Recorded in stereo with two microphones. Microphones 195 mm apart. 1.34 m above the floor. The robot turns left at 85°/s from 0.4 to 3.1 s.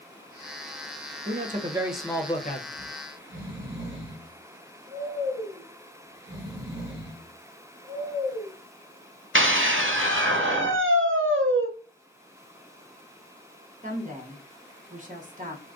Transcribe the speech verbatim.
Uno took a very small book out. Someday we shall stop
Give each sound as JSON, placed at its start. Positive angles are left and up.
{"t": 1.2, "sound": "a man speaking", "azimuth_deg": -120, "distance_m": 0.7}
{"t": 2.8, "sound": "snoring", "side_deg": -35, "distance_m": 0.9}
{"t": 9.3, "sound": "a scream", "side_deg": -75, "distance_m": 0.7}
{"t": 13.8, "sound": "a woman speaking", "side_deg": -40, "distance_m": 0.9}